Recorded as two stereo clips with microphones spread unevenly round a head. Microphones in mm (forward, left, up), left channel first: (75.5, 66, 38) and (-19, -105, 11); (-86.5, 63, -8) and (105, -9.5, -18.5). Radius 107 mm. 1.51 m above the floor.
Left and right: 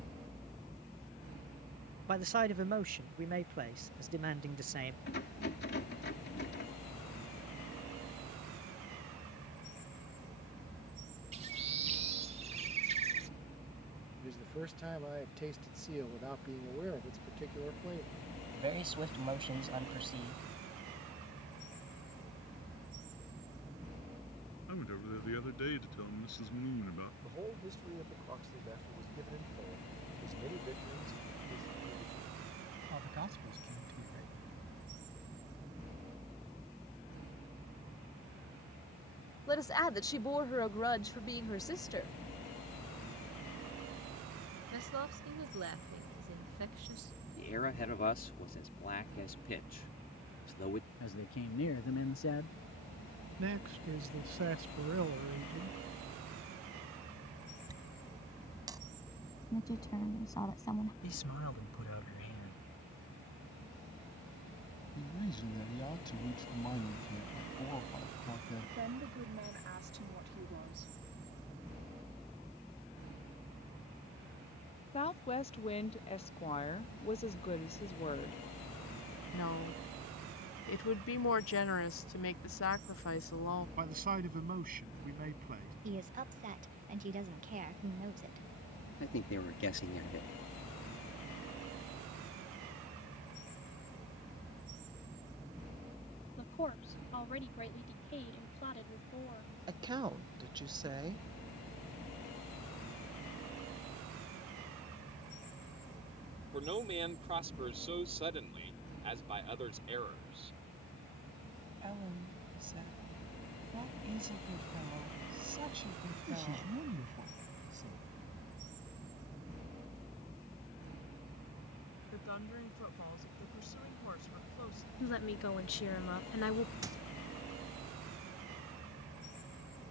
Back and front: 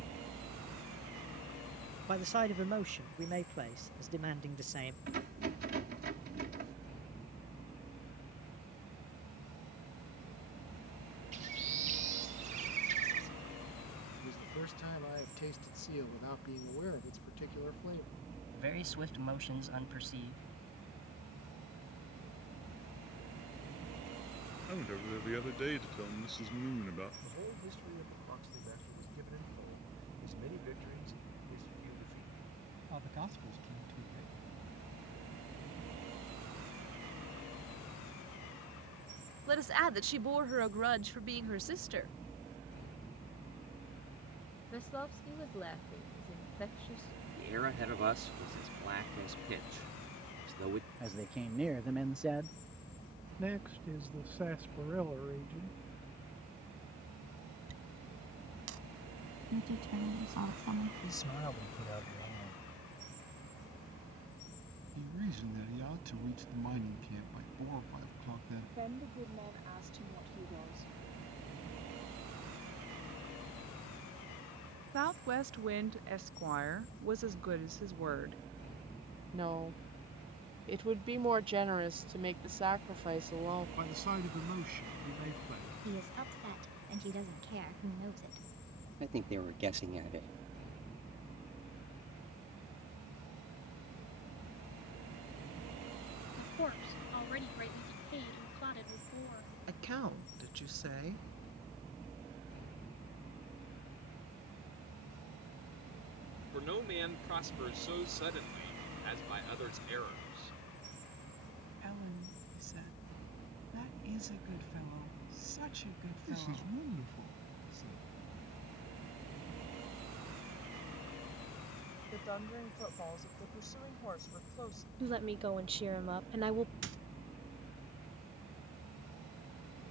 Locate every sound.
2.1 s a man speaking: 75° right
5.1 s a rattle: 25° left
11.3 s a bird: 65° right
14.2 s a man speaking: 155° left
18.6 s a man speaking: 50° right
24.7 s a man speaking: 70° left
27.2 s a man speaking: 45° right
32.9 s a man speaking: 80° right
39.5 s a woman speaking: 5° right
44.7 s a woman speaking: 120° right
47.4 s a man speaking: 15° left
51.0 s a man speaking: 65° left
53.4 s a man speaking: 105° right
57.7 s a dropped coin: 45° right
59.5 s a woman speaking: 10° right
61.0 s a man speaking: 85° left
65.0 s a man speaking: 5° right
68.8 s a woman speaking: 85° right
74.9 s a woman speaking: 5° left
79.3 s a woman speaking: 45° left
83.8 s a man speaking: 70° right
85.8 s a woman speaking: 65° right
89.0 s a man speaking: 40° left
96.4 s a woman speaking: 120° left
99.7 s a woman speaking: 50° right
106.5 s a man speaking: 55° right
111.8 s a woman speaking: 55° right
116.2 s a man speaking: 65° right
122.1 s a woman speaking: 85° left
125.0 s a woman speaking: 45° left
126.8 s a squeak: 45° right